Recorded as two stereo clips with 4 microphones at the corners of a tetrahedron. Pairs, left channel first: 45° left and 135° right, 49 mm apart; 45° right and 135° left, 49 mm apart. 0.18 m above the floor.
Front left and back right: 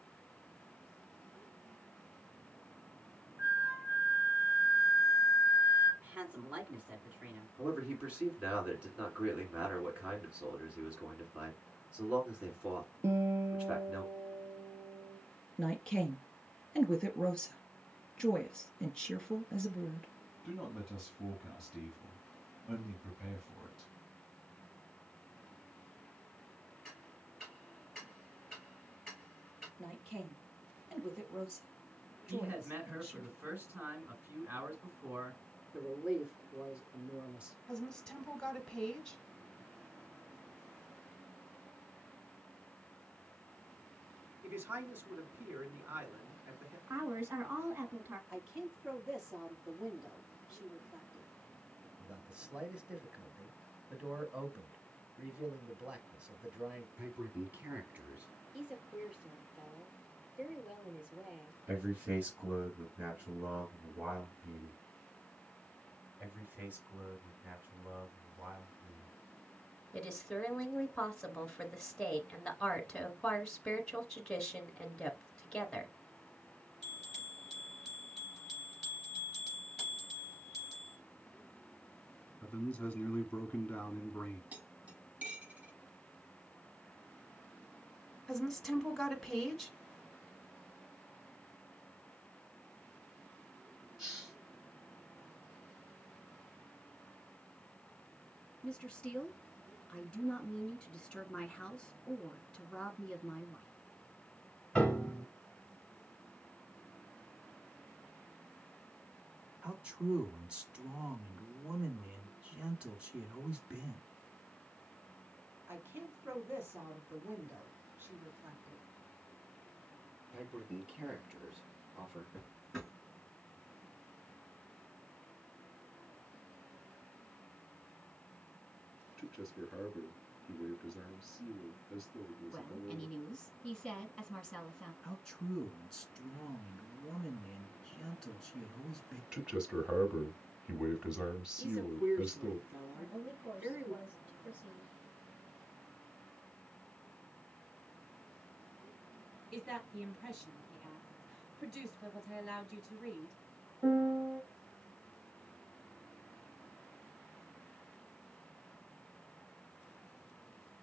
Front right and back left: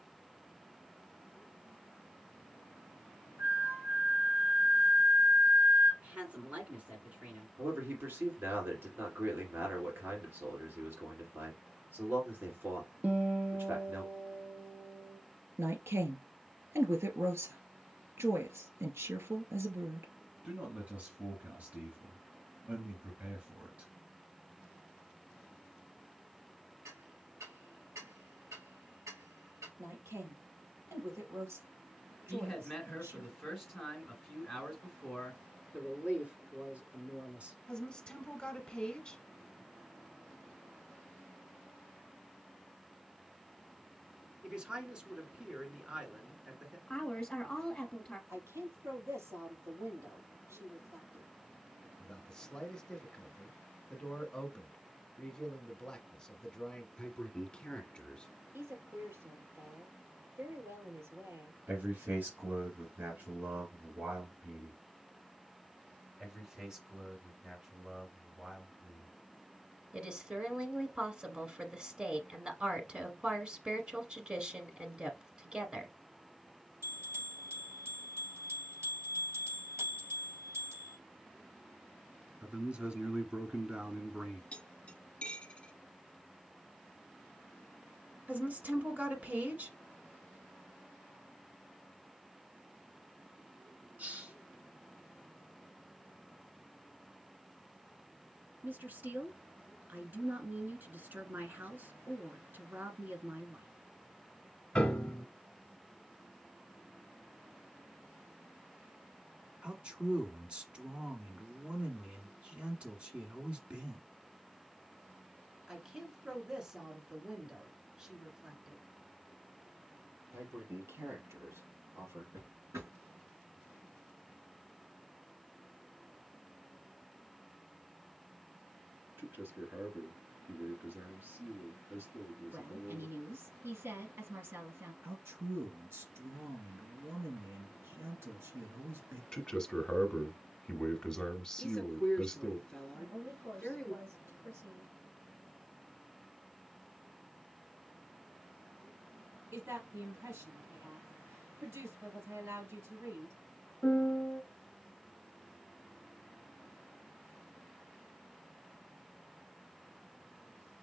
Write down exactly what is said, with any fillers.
Handsome likeness, said Petrino. However, he perceived now that it did not greatly matter what kind of soldiers he was going to fight, so long as they fought. Which fact, no. Night came, and with it Rosa, joyous and cheerful as a bird. Do not let us forecast evil, only prepare for it. Night came, and with it Rosa. He had met her for the first time a few hours before. The relief was enormous. Has Miss Temple got a page? If His Highness would appear in the island at the head... Ours are all Appletar. I can't throw this out of the window, she reflected. Without the slightest difficulty, the door opened, revealing the blackness of the drying... typewritten characters. He's a queer sort of fellow, very well in his way. Every face glowed with natural love and wild beauty. Every face glowed with natural love and wild beauty. It is thrillingly possible for the state and the art to acquire spiritual tradition and depth together. Evans has nearly broken down in brain. Has Miss Temple got a page? Mister Steele, I do not mean you to disturb my house or to rob me of my wife. How true and strong and womanly and gentle she had always been. I can't throw this out of the window, she reflected. Typewritten characters offered. Chester Harbor, he waved his arms sealed as though it was... Well, any news? He said, as Marcella sounded. How true and strong and womanly and gentle she had always been. To Chester Harbor, he waved his arms sealed as though... He's a queer sort of fellow. Our only course Very was to proceed. Is that the impression, he asked, produced by what I allowed you to read?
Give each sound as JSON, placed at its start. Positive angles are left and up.
{"t": 3.4, "sound": "a flute", "azimuth_deg": 175, "distance_m": 2.0}
{"t": 6.0, "sound": "a woman speaking", "azimuth_deg": 180, "distance_m": 2.0}
{"t": 7.6, "sound": "a man speaking", "azimuth_deg": 160, "distance_m": 2.0}
{"t": 13.0, "sound": "a guitar", "azimuth_deg": -165, "distance_m": 0.8}
{"t": 15.6, "sound": "a woman speaking", "azimuth_deg": 120, "distance_m": 2.0}
{"t": 20.4, "sound": "a man speaking", "azimuth_deg": 130, "distance_m": 1.9}
{"t": 26.9, "sound": "ticking", "azimuth_deg": 130, "distance_m": 3.5}
{"t": 29.8, "sound": "a woman speaking", "azimuth_deg": 145, "distance_m": 3.5}
{"t": 32.3, "sound": "a man speaking", "azimuth_deg": -145, "distance_m": 2.0}
{"t": 35.7, "sound": "a man speaking", "azimuth_deg": 175, "distance_m": 2.0}
{"t": 37.7, "sound": "a woman speaking", "azimuth_deg": -10, "distance_m": 1.1}
{"t": 44.4, "sound": "a man speaking", "azimuth_deg": -155, "distance_m": 1.4}
{"t": 46.9, "sound": "a woman speaking", "azimuth_deg": -120, "distance_m": 1.3}
{"t": 48.3, "sound": "a woman speaking", "azimuth_deg": 150, "distance_m": 4.5}
{"t": 52.0, "sound": "a man speaking", "azimuth_deg": -95, "distance_m": 1.1}
{"t": 57.0, "sound": "a man speaking", "azimuth_deg": -100, "distance_m": 1.9}
{"t": 58.5, "sound": "a woman speaking", "azimuth_deg": 150, "distance_m": 3.5}
{"t": 61.7, "sound": "a man speaking", "azimuth_deg": 170, "distance_m": 2.5}
{"t": 66.2, "sound": "a man speaking", "azimuth_deg": -150, "distance_m": 1.9}
{"t": 69.9, "sound": "a woman speaking", "azimuth_deg": 105, "distance_m": 1.0}
{"t": 76.8, "sound": "a bell", "azimuth_deg": 140, "distance_m": 3.0}
{"t": 82.4, "sound": "a man speaking", "azimuth_deg": 95, "distance_m": 1.3}
{"t": 84.5, "sound": "cutlery clinking", "azimuth_deg": -95, "distance_m": 1.1}
{"t": 88.3, "sound": "a woman speaking", "azimuth_deg": 125, "distance_m": 1.2}
{"t": 94.0, "sound": "a hiss", "azimuth_deg": 150, "distance_m": 1.5}
{"t": 98.6, "sound": "a woman speaking", "azimuth_deg": 115, "distance_m": 1.7}
{"t": 104.8, "sound": "a piano", "azimuth_deg": 5, "distance_m": 1.0}
{"t": 109.6, "sound": "a man speaking", "azimuth_deg": 180, "distance_m": 1.5}
{"t": 115.7, "sound": "a woman speaking", "azimuth_deg": -150, "distance_m": 1.7}
{"t": 120.3, "sound": "a man speaking", "azimuth_deg": 145, "distance_m": 4.0}
{"t": 122.3, "sound": "a drawer", "azimuth_deg": 135, "distance_m": 4.0}
{"t": 129.2, "sound": "a man speaking", "azimuth_deg": 135, "distance_m": 2.5}
{"t": 132.5, "sound": "a woman speaking", "azimuth_deg": 125, "distance_m": 1.7}
{"t": 135.0, "sound": "a man speaking", "azimuth_deg": 125, "distance_m": 2.5}
{"t": 139.3, "sound": "a man speaking", "azimuth_deg": -90, "distance_m": 1.3}
{"t": 141.6, "sound": "a woman speaking", "azimuth_deg": -105, "distance_m": 1.8}
{"t": 142.9, "sound": "a woman speaking", "azimuth_deg": 155, "distance_m": 3.5}
{"t": 149.5, "sound": "a woman speaking", "azimuth_deg": 140, "distance_m": 3.0}
{"t": 153.8, "sound": "a piano", "azimuth_deg": -95, "distance_m": 1.2}